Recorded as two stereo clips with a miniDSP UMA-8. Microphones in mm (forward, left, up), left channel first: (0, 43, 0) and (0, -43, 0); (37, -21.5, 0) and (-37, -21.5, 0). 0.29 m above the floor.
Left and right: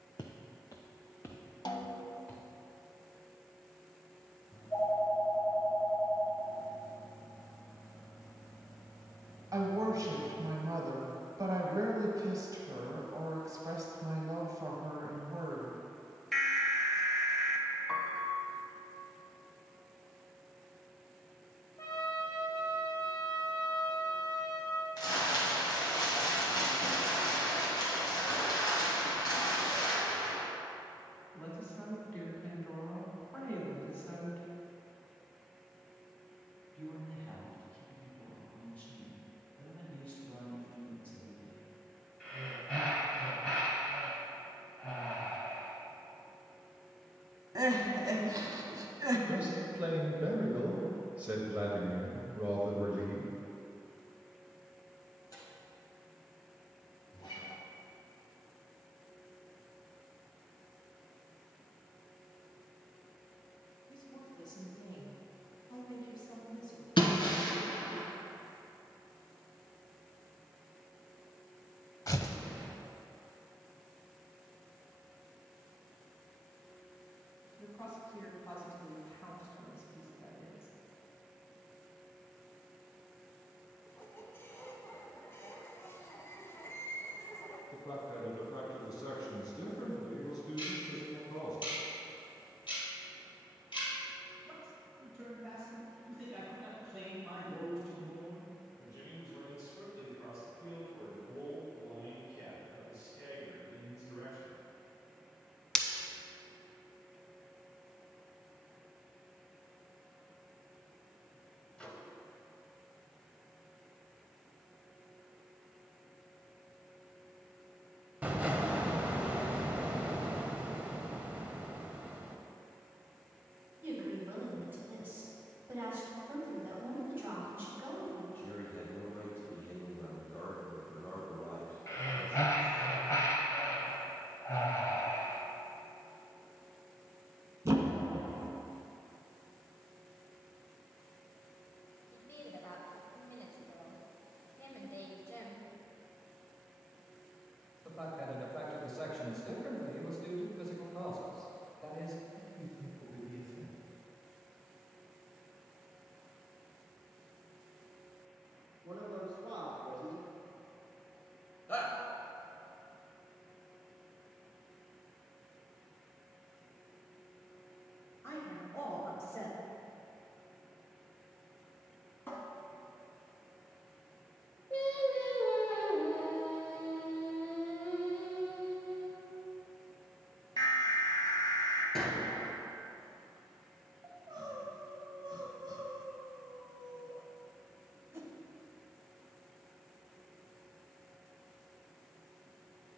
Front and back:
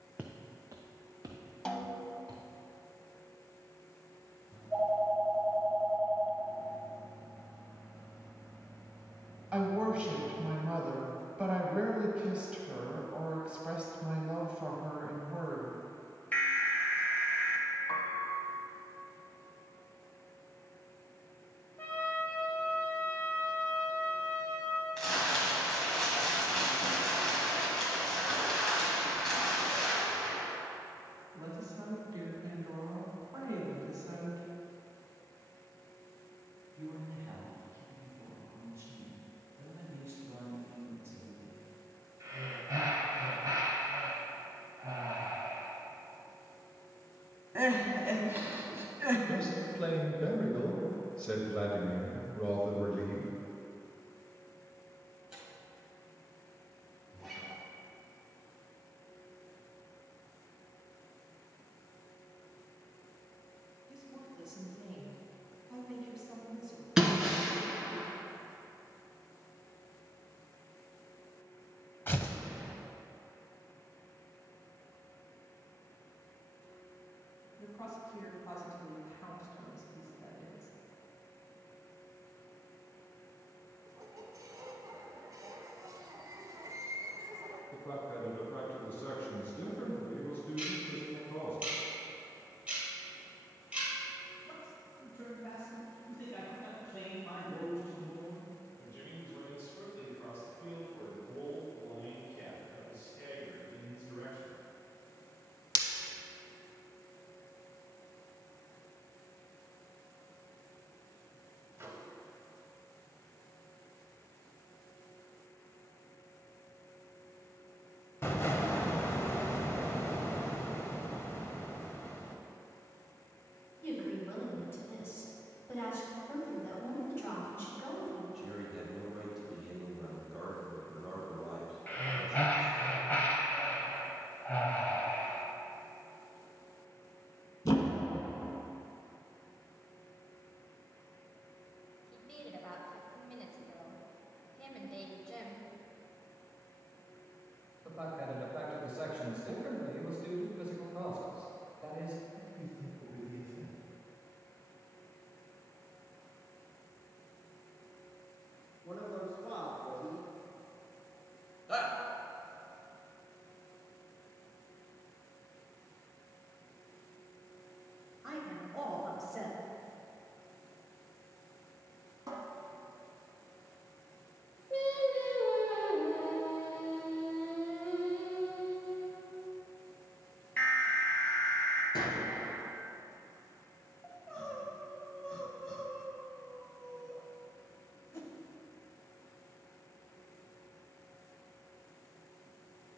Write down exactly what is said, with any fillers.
I worshipped my mother, but I rarely kissed her or expressed my love for her in word. Let us hope, dear Pandora, pray let us hope. You are in the helm of Captain Flora on the Chinook, ever used to roam the inlets of the deep. Just plain burial, said Vladimir, rather relieved. This worthless and vain, why make yourself miserable? The prosecutor positively pounced on this piece of evidence. The fact that it affected the sections differently was due to physical causes. What? returned Basil. You think I could not claim my road to glory? And James ran swiftly across the field toward the cold, glowing cabin that was staggering in his direction. He agreed willingly to this, but asked further that one of the Draken should go with him. Jerry had no right to begin while Bernard, Bernard arrived. He made it about fifteen minutes ago. Him and Davy Jim. The fact that it affected the sections differently was due to physical causes. That is, if you think what would be affected. One of those swabs, was he? Ah! I am all upset.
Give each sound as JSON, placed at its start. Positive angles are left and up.
{"t": 0.2, "sound": "footsteps", "azimuth_deg": 110, "distance_m": 0.8}
{"t": 1.6, "sound": "a snare drum", "azimuth_deg": 75, "distance_m": 0.5}
{"t": 4.5, "sound": "a phone ringing", "azimuth_deg": 110, "distance_m": 0.6}
{"t": 9.5, "sound": "a woman speaking", "azimuth_deg": -110, "distance_m": 1.2}
{"t": 16.3, "sound": "an alarm", "azimuth_deg": 5, "distance_m": 0.7}
{"t": 17.9, "sound": "a piano", "azimuth_deg": -15, "distance_m": 0.7}
{"t": 21.8, "sound": "a trumpet", "azimuth_deg": 55, "distance_m": 0.9}
{"t": 25.0, "sound": "crumpling", "azimuth_deg": 80, "distance_m": 1.7}
{"t": 31.3, "sound": "a woman speaking", "azimuth_deg": 155, "distance_m": 1.8}
{"t": 36.8, "sound": "a man speaking", "azimuth_deg": 155, "distance_m": 1.9}
{"t": 42.2, "sound": "breathing", "azimuth_deg": 165, "distance_m": 1.8}
{"t": 47.5, "sound": "crying", "azimuth_deg": -125, "distance_m": 0.8}
{"t": 49.3, "sound": "a man speaking", "azimuth_deg": -55, "distance_m": 0.9}
{"t": 55.3, "sound": "tearing paper", "azimuth_deg": 100, "distance_m": 2.0}
{"t": 57.1, "sound": "a guitar", "azimuth_deg": 90, "distance_m": 1.0}
{"t": 63.9, "sound": "a woman speaking", "azimuth_deg": 100, "distance_m": 1.9}
{"t": 67.0, "sound": "breaking glass", "azimuth_deg": 100, "distance_m": 1.4}
{"t": 72.1, "sound": "tearing paper", "azimuth_deg": 55, "distance_m": 0.6}
{"t": 77.6, "sound": "a woman speaking", "azimuth_deg": 35, "distance_m": 1.9}
{"t": 83.8, "sound": "a squeak", "azimuth_deg": 150, "distance_m": 0.6}
{"t": 87.7, "sound": "a man speaking", "azimuth_deg": 55, "distance_m": 2.0}
{"t": 90.6, "sound": "ticking", "azimuth_deg": 105, "distance_m": 2.5}
{"t": 94.5, "sound": "a man speaking", "azimuth_deg": 0, "distance_m": 1.7}
{"t": 98.8, "sound": "a man speaking", "azimuth_deg": 50, "distance_m": 2.5}
{"t": 105.8, "sound": "breaking glass", "azimuth_deg": 5, "distance_m": 0.6}
{"t": 111.8, "sound": "a microwave", "azimuth_deg": 160, "distance_m": 0.8}
{"t": 118.2, "sound": "an explosion", "azimuth_deg": -30, "distance_m": 0.6}
{"t": 123.8, "sound": "a woman speaking", "azimuth_deg": -40, "distance_m": 1.8}
{"t": 128.3, "sound": "a man speaking", "azimuth_deg": 105, "distance_m": 1.2}
{"t": 131.9, "sound": "breathing", "azimuth_deg": 55, "distance_m": 0.8}
{"t": 137.7, "sound": "a thud", "azimuth_deg": -35, "distance_m": 1.0}
{"t": 142.1, "sound": "a woman speaking", "azimuth_deg": 70, "distance_m": 1.0}
{"t": 147.8, "sound": "a man speaking", "azimuth_deg": 165, "distance_m": 1.3}
{"t": 152.3, "sound": "a man speaking", "azimuth_deg": 170, "distance_m": 1.8}
{"t": 158.8, "sound": "a man speaking", "azimuth_deg": -65, "distance_m": 1.4}
{"t": 161.7, "sound": "a shout", "azimuth_deg": 80, "distance_m": 0.9}
{"t": 168.2, "sound": "a woman speaking", "azimuth_deg": 95, "distance_m": 1.5}
{"t": 172.3, "sound": "a cupboard door", "azimuth_deg": 155, "distance_m": 1.1}
{"t": 174.7, "sound": "singing", "azimuth_deg": 35, "distance_m": 1.0}
{"t": 180.6, "sound": "an alarm", "azimuth_deg": 65, "distance_m": 1.2}
{"t": 181.9, "sound": "a gunshot", "azimuth_deg": 5, "distance_m": 1.0}
{"t": 184.0, "sound": "crying", "azimuth_deg": -80, "distance_m": 1.0}
{"t": 188.1, "sound": "a whoosh", "azimuth_deg": -45, "distance_m": 0.7}